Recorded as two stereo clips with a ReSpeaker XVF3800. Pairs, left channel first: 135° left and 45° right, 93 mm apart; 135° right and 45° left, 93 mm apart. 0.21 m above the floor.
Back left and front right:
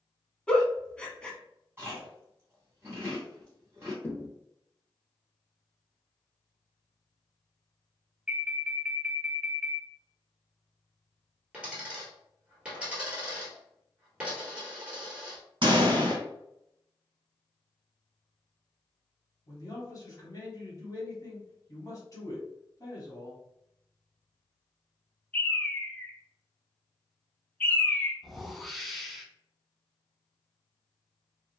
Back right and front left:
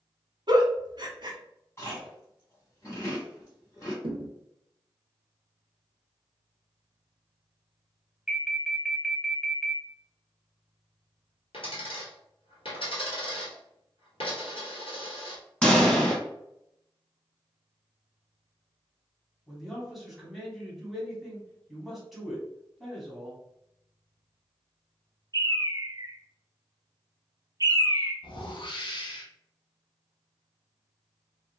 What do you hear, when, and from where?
0.5 s a giggle: 60° left, 0.6 m
1.8 s chewing: 95° right, 1.8 m
4.0 s a thud: 65° left, 0.8 m
8.3 s an alarm: 5° right, 0.6 m
11.5 s a dropped coin: 125° right, 1.1 m
15.6 s a pop: 55° right, 1.5 m
19.5 s a man speaking: 130° left, 1.2 m
25.3 s a bird: 70° left, 0.5 m
28.2 s a whoosh: 135° right, 0.6 m